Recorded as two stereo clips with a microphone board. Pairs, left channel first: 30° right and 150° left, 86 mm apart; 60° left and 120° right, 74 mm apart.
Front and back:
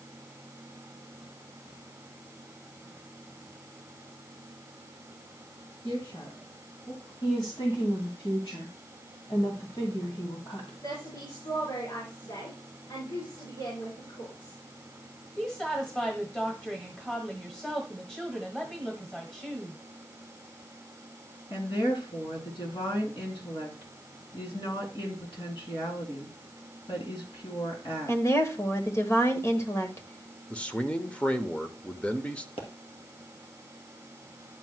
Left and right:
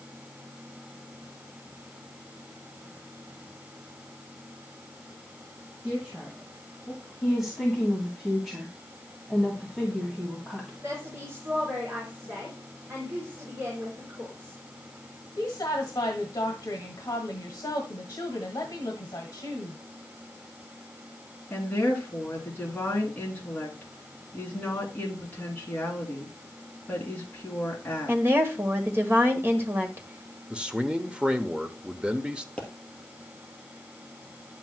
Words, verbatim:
Future. He is thinking of the future, and of the figure he will cut. There's to be strawberry ice today, and goose to begin with, of course. Be satisfied with doctoring and coddling yourself and the children, and let me look as I choose. And therefore the divine intellect is not in potentiality, but is pure act. And therefore the divine intellect. The swinging framework would then be...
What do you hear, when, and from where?
5.8 s a woman speaking: 40° right, 4 m; by 7.1 s 35° right, 5 m
7.2 s a woman speaking: 30° right, 2.5 m
10.8 s a woman speaking: 65° right, 4.5 m
15.4 s a woman speaking: 50° left, 1.6 m
21.5 s a woman speaking: 10° right, 3.5 m
28.1 s a woman speaking: 75° right, 1.4 m
30.5 s a man speaking: 75° right, 0.8 m
32.6 s a pop: 15° right, 2.5 m